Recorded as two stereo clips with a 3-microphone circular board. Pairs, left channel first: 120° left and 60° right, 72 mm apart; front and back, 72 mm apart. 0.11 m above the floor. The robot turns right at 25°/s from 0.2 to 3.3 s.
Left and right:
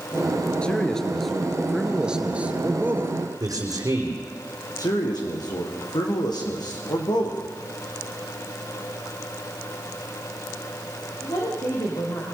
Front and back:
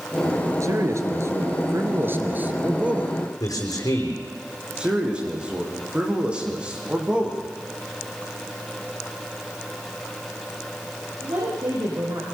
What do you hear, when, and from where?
0.6 s a man speaking: 170° right, 2.0 m; by 3.1 s 110° right, 2.0 m
3.4 s a man speaking: 30° right, 5.5 m
4.8 s a man speaking: 105° left, 6 m
11.2 s a woman speaking: 145° left, 6.5 m